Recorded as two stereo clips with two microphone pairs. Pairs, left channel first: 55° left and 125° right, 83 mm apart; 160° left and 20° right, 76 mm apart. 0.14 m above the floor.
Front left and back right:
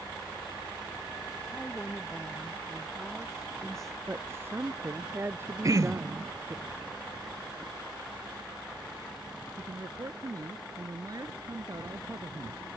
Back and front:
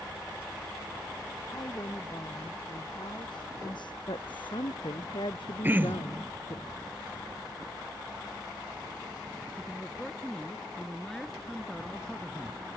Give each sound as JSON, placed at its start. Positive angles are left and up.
{"t": 1.5, "sound": "a woman speaking", "azimuth_deg": 120}
{"t": 4.1, "sound": "a woman speaking", "azimuth_deg": 170}
{"t": 5.6, "sound": "throat clearing", "azimuth_deg": -85}
{"t": 9.6, "sound": "a man speaking", "azimuth_deg": -120}